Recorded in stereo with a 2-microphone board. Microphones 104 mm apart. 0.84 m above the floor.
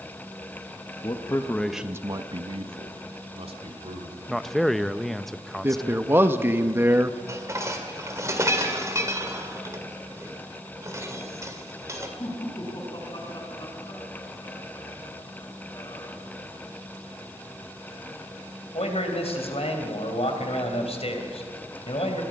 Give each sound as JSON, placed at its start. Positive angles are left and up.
{"t": 1.0, "sound": "a man speaking", "side_deg": 45, "distance_m": 1.3}
{"t": 4.3, "sound": "a man speaking", "side_deg": 0, "distance_m": 0.5}
{"t": 5.6, "sound": "a man speaking", "side_deg": -20, "distance_m": 0.9}
{"t": 7.3, "sound": "dishes clattering", "side_deg": -30, "distance_m": 2.0}
{"t": 12.2, "sound": "laughter", "side_deg": 50, "distance_m": 7.5}
{"t": 18.7, "sound": "a man speaking", "side_deg": 75, "distance_m": 3.5}